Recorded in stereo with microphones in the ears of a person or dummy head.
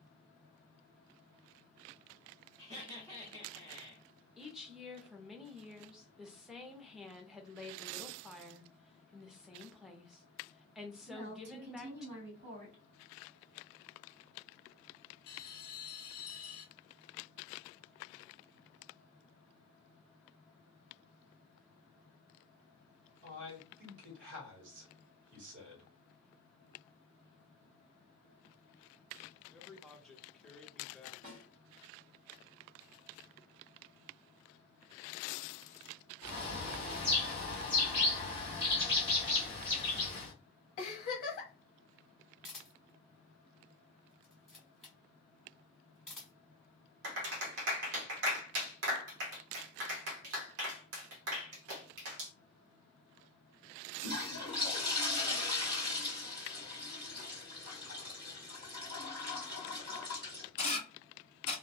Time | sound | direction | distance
2.6 | laughter | 30° right (ahead or behind) | 0.7 m
4.4 | a woman speaking | centre (ahead or behind) | 0.6 m
11.1 | a woman speaking | 50° right (ahead or behind) | 1.1 m
15.3 | a bell | 30° left (ahead or behind) | 0.6 m
23.2 | a man speaking | 75° right (ahead or behind) | 1.4 m
29.5 | a man speaking | 5° left (ahead or behind) | 0.6 m
31.2 | a snare drum | 50° right (ahead or behind) | 1.4 m
36.2 | a bird | 15° right (ahead or behind) | 1.5 m
40.8 | a giggle | 25° left (ahead or behind) | 0.8 m
42.4 | a camera shutter | centre (ahead or behind) | 1.5 m
47.0 | a clap | 70° right (ahead or behind) | 0.9 m
54.0 | a toilet flushing | 25° right (ahead or behind) | 1.5 m
60.6 | a camera shutter | 20° left (ahead or behind) | 1.1 m